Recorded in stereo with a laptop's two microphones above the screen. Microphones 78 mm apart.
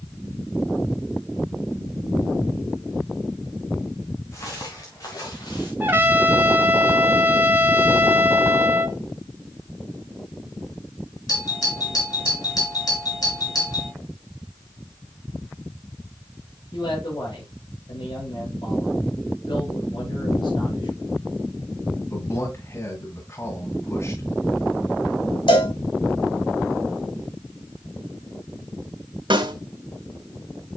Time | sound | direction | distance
4.3 | footsteps | 40° left (ahead or behind) | 3.5 m
5.8 | a trumpet | 25° right (ahead or behind) | 2 m
11.3 | a doorbell | 50° left (ahead or behind) | 4 m
16.7 | a man speaking | 75° left (ahead or behind) | 5.5 m
22.1 | a man speaking | 35° left (ahead or behind) | 6.5 m
25.5 | a cowbell | 85° left | 3 m
29.3 | a snare drum | 85° right | 2.5 m